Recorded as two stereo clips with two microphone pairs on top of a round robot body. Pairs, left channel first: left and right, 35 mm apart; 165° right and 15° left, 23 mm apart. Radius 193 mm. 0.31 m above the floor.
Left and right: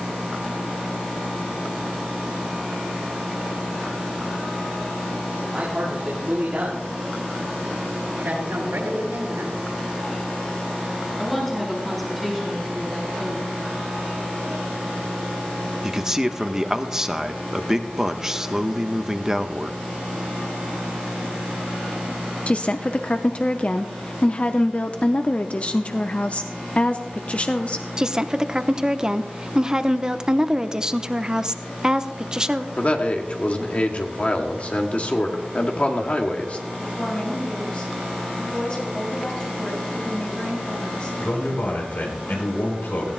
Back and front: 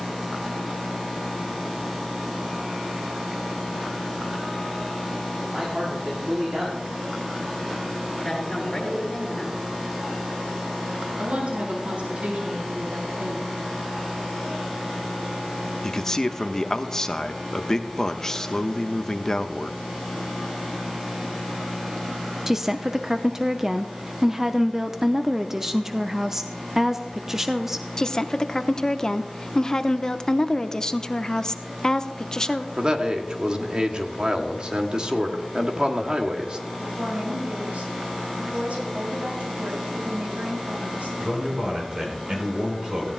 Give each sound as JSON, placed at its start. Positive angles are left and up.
{"t": 5.5, "sound": "a man speaking", "azimuth_deg": -40, "distance_m": 3.0}
{"t": 8.2, "sound": "a woman speaking", "azimuth_deg": -85, "distance_m": 7.5}
{"t": 11.2, "sound": "a woman speaking", "azimuth_deg": 0, "distance_m": 3.5}
{"t": 15.8, "sound": "a man speaking", "azimuth_deg": -130, "distance_m": 1.3}
{"t": 22.5, "sound": "a woman speaking", "azimuth_deg": 70, "distance_m": 1.0}
{"t": 28.0, "sound": "a woman speaking", "azimuth_deg": -130, "distance_m": 1.1}
{"t": 32.8, "sound": "a man speaking", "azimuth_deg": 50, "distance_m": 2.0}
{"t": 36.8, "sound": "a woman speaking", "azimuth_deg": 30, "distance_m": 7.0}
{"t": 41.2, "sound": "a man speaking", "azimuth_deg": 65, "distance_m": 5.0}